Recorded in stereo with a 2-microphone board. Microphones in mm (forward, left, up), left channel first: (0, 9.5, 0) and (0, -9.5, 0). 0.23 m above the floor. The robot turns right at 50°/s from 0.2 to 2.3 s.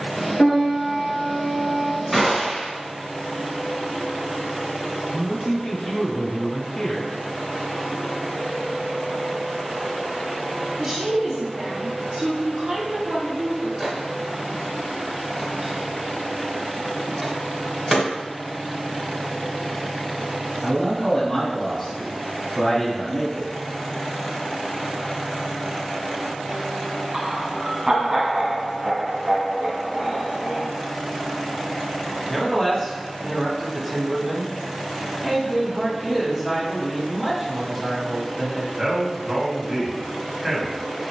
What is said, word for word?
What do you think you were doing over here? The shade isn't there, so you can climb up on the roof. I will not call it my philosophy, for I did not make it. Nevertheless, interrupted the Tin Woodman, a good heart is, I believe, much more desirable than a dull, dull deed. Anyway,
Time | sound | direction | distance
0.4 | a piano | 95° left | 1.8 m
2.1 | a gunshot | 10° left (ahead or behind) | 1.6 m
5.1 | a man speaking | 40° left (ahead or behind) | 1.7 m
10.8 | a woman speaking | 20° right (ahead or behind) | 1.4 m
13.8 | a microwave | 10° right (ahead or behind) | 1.0 m
20.6 | a man speaking | 25° left (ahead or behind) | 1.4 m
27.1 | laughter | 40° right (ahead or behind) | 1.3 m
32.3 | a man speaking | 5° left (ahead or behind) | 1.1 m
38.8 | a man speaking | 20° right (ahead or behind) | 1.2 m